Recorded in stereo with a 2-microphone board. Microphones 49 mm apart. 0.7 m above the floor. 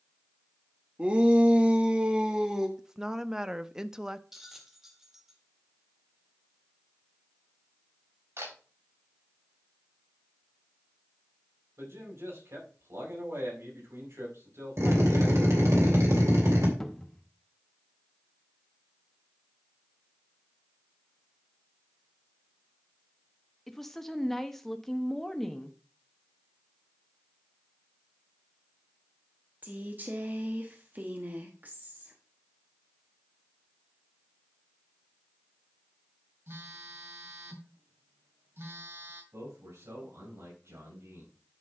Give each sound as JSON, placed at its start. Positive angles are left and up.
{"t": 1.0, "sound": "a shout", "side_deg": -25, "distance_m": 0.9}
{"t": 2.8, "sound": "a woman speaking", "side_deg": -15, "distance_m": 0.6}
{"t": 4.3, "sound": "a bell", "side_deg": -5, "distance_m": 1.8}
{"t": 8.4, "sound": "a camera shutter", "side_deg": -65, "distance_m": 5.0}
{"t": 11.8, "sound": "a man speaking", "side_deg": -65, "distance_m": 5.0}
{"t": 14.8, "sound": "a drill", "side_deg": -75, "distance_m": 3.0}
{"t": 16.8, "sound": "a cupboard door", "side_deg": 5, "distance_m": 0.9}
{"t": 23.7, "sound": "a woman speaking", "side_deg": 5, "distance_m": 0.9}
{"t": 29.6, "sound": "a woman speaking", "side_deg": -40, "distance_m": 1.1}
{"t": 36.5, "sound": "a phone buzzing", "side_deg": -55, "distance_m": 1.7}
{"t": 39.3, "sound": "a man speaking", "side_deg": -80, "distance_m": 5.5}